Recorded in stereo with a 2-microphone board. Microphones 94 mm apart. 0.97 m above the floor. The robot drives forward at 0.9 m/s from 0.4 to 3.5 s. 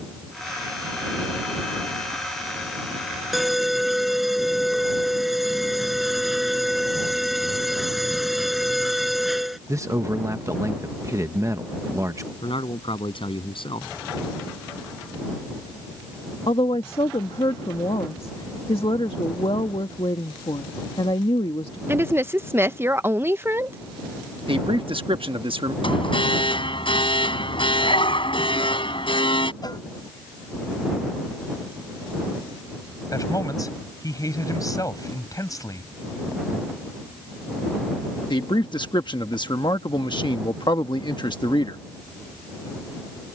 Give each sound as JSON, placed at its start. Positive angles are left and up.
{"t": 3.3, "sound": "an alarm", "side_deg": 0}
{"t": 9.7, "sound": "a man speaking", "side_deg": -35}
{"t": 12.4, "sound": "a man speaking", "side_deg": 70}
{"t": 16.5, "sound": "a woman speaking", "side_deg": 70}
{"t": 21.9, "sound": "a woman speaking", "side_deg": -25}
{"t": 24.5, "sound": "a man speaking", "side_deg": -70}
{"t": 25.8, "sound": "an alarm", "side_deg": 65}
{"t": 29.6, "sound": "a cowbell", "side_deg": 45}
{"t": 33.1, "sound": "a man speaking", "side_deg": 40}
{"t": 38.3, "sound": "a man speaking", "side_deg": 55}